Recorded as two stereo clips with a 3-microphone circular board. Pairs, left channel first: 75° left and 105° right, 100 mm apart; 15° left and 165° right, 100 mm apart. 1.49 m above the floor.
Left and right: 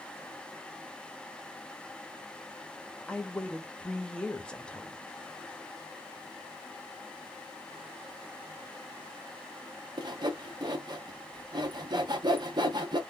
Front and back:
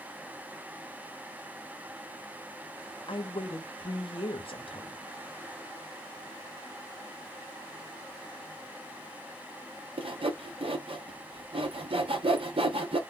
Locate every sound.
3.1 s a woman speaking: 5° right, 0.7 m
10.0 s sawing: 145° right, 0.6 m